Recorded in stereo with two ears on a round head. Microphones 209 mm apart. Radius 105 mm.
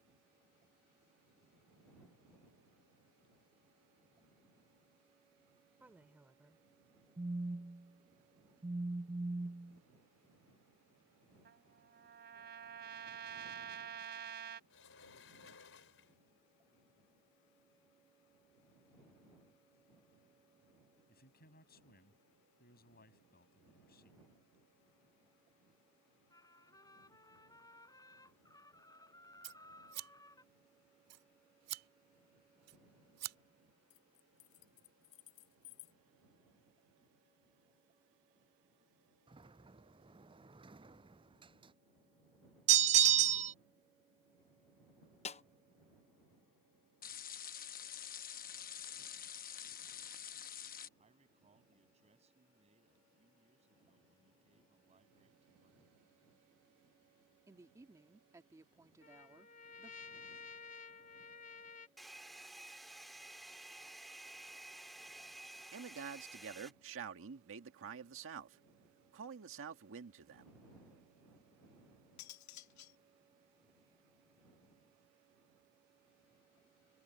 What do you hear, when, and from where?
5.8 s a woman speaking: 5° right (ahead or behind)
7.2 s a phone buzzing: 20° right (ahead or behind)
11.4 s a trumpet: 45° right (ahead or behind)
14.7 s a sliding door: 55° left (ahead or behind)
21.1 s a man speaking: 40° left (ahead or behind)
26.3 s a trumpet: 15° left (ahead or behind)
29.4 s scissors: 70° right (ahead or behind)
33.9 s keys jangling: 65° left (ahead or behind)
39.3 s a sliding door: 20° right (ahead or behind)
42.7 s a bell: 30° right (ahead or behind)
45.2 s a snare drum: 25° left (ahead or behind)
47.0 s frying: 35° left (ahead or behind)
51.0 s a man speaking: 30° right (ahead or behind)
57.5 s a woman speaking: 15° right (ahead or behind)
59.0 s a trumpet: 35° left (ahead or behind)
62.0 s a hair dryer: centre (ahead or behind)
65.7 s a man speaking: 55° right (ahead or behind)
72.2 s cutlery clinking: 80° left